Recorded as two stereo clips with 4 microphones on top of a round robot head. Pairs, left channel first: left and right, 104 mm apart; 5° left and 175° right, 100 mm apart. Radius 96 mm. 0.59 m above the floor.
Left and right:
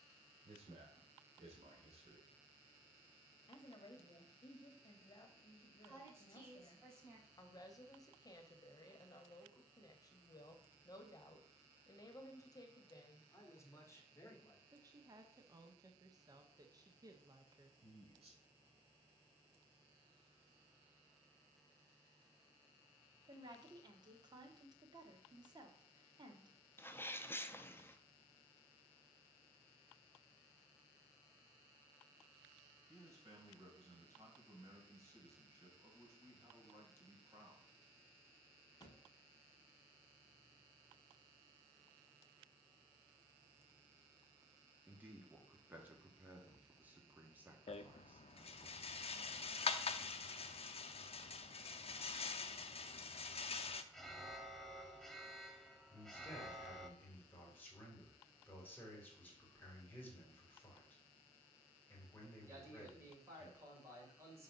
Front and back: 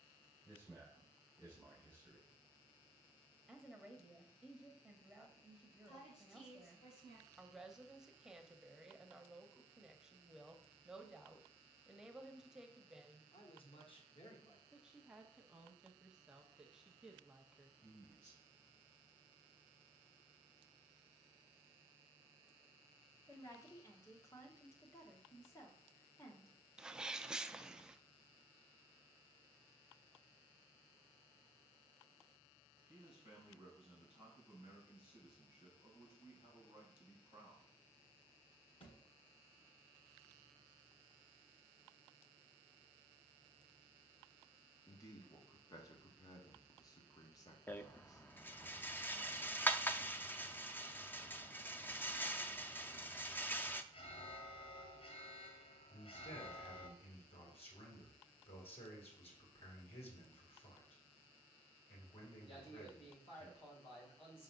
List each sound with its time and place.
0.4 s a man speaking: 70° right, 2.5 m
3.5 s a woman speaking: 100° left, 1.2 m
5.9 s a woman speaking: 25° right, 3 m
7.4 s a woman speaking: 105° left, 1.2 m
13.3 s a man speaking: 30° left, 1.9 m
14.7 s a woman speaking: 95° right, 0.8 m
17.8 s a man speaking: 70° right, 2.5 m
23.3 s a woman speaking: 50° right, 1.4 m
26.8 s a sneeze: 115° left, 0.7 m
32.9 s a man speaking: 30° right, 3 m
38.8 s a thud: 40° left, 1.7 m
44.9 s a man speaking: 25° right, 1.5 m
47.7 s a rattle: 80° left, 0.6 m
53.9 s an alarm: 5° left, 0.9 m
55.9 s a man speaking: 15° left, 2.5 m
62.5 s a man speaking: 30° right, 3.5 m